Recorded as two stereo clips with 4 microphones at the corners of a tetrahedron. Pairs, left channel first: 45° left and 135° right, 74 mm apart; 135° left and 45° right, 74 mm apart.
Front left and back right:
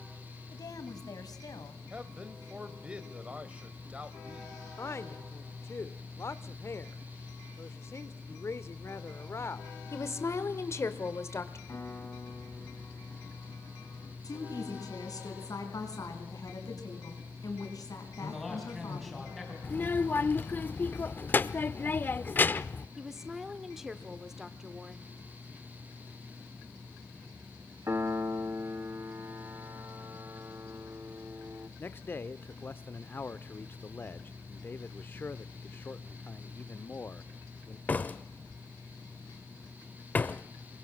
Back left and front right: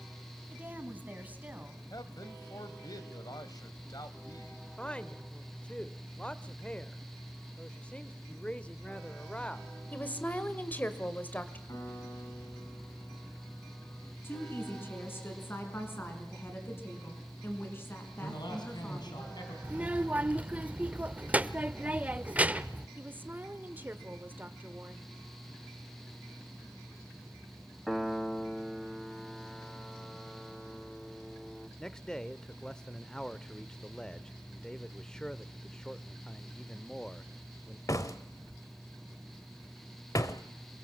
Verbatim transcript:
The dam was there still. Heaven forbid that I should doubt thee. Fine looking, too. Lots of hair. Though she seems to be raising rather a row. He was smiling and cheerful, was Doctor Two easy chairs stood side by side at the head of the table, in which sat Beth and her father. No one, because peacocks don't lay eggs. He was smiling and cheerful, was Doctor Warren. Next day, it took less than an hour to reach the ledge, and David was sure that he could shorten the time even more when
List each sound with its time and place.
0.5 s a woman speaking: 20° left, 2.5 m
1.9 s a man speaking: 155° left, 1.7 m
4.8 s a woman speaking: 70° left, 1.0 m
9.9 s a woman speaking: 75° left, 1.6 m
11.7 s a piano: 90° left, 4 m
14.2 s a woman speaking: 75° left, 4.5 m
18.2 s a man speaking: 135° left, 3.5 m
19.6 s a child speaking: 5° left, 0.7 m
23.0 s a woman speaking: 55° right, 1.0 m
27.9 s a piano: 135° right, 1.1 m
31.8 s a man speaking: 65° left, 0.8 m
37.9 s a door slam: 110° left, 1.0 m